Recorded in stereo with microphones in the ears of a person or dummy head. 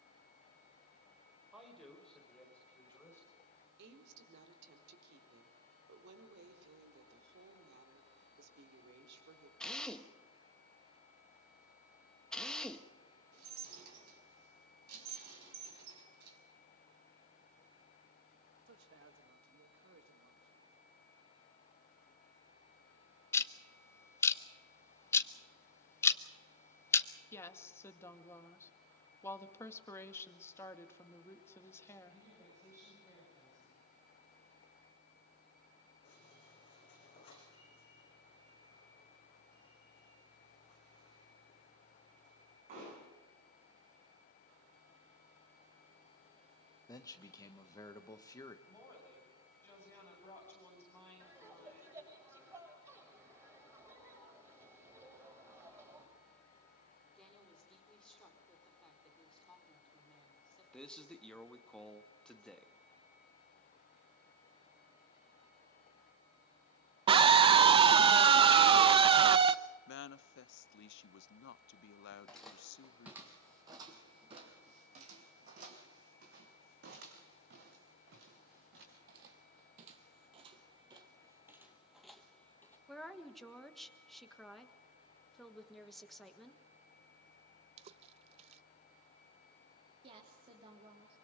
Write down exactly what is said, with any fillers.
"I do," said the ex-futurist. Ames did not attempt to keep him, but went away feeling that the whole matter was being arranged for him. Such bad anatomy occurs a lot. "Yes," said Don Gomez, while the perspiration started from the roots of his hair. "Pigmentation hair cancer." Then she became a veritable fury. Morally, Josiana brought to one's mind my... Daniel was deeply struck with the fact that he was talking to a man. This is the era we call today. Manifestly, she was not to be allowed to pursue her... "Where are you, George?" she cried, filled with nervous excitement. "Yes," said Don Gomez.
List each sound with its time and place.
1.5 s a man speaking: centre (ahead or behind), 5 m; by 3.3 s 20° left (ahead or behind), 6 m
3.8 s a woman speaking: 65° right (ahead or behind), 3.5 m
9.6 s a drill: centre (ahead or behind), 1.3 m
13.3 s dishes clattering: 60° right (ahead or behind), 6.5 m
18.7 s a man speaking: 60° right (ahead or behind), 1.9 m
23.3 s ticking: 15° left (ahead or behind), 0.8 m
27.3 s a woman speaking: 10° left (ahead or behind), 1.5 m
32.1 s a woman speaking: 15° right (ahead or behind), 7.5 m
36.0 s a squeak: 35° left (ahead or behind), 5.5 m
42.7 s hammering: 40° right (ahead or behind), 9 m
46.9 s a man speaking: 20° left (ahead or behind), 1.6 m
48.7 s a woman speaking: 15° left (ahead or behind), 9 m
51.2 s laughter: 15° right (ahead or behind), 7 m
57.1 s a woman speaking: 5° left (ahead or behind), 4.5 m
60.7 s a man speaking: 5° left (ahead or behind), 1.3 m
67.1 s a scream: 25° right (ahead or behind), 0.7 m
69.9 s a woman speaking: 70° left (ahead or behind), 0.6 m
72.1 s footsteps: 5° left (ahead or behind), 3 m; by 78.8 s 75° right (ahead or behind), 6.5 m
78.9 s footsteps: 55° right (ahead or behind), 2 m; by 82.8 s 10° left (ahead or behind), 1.9 m
82.9 s a woman speaking: centre (ahead or behind), 1.4 m
87.8 s a splash: 40° right (ahead or behind), 0.6 m
90.0 s a woman speaking: 35° right (ahead or behind), 3 m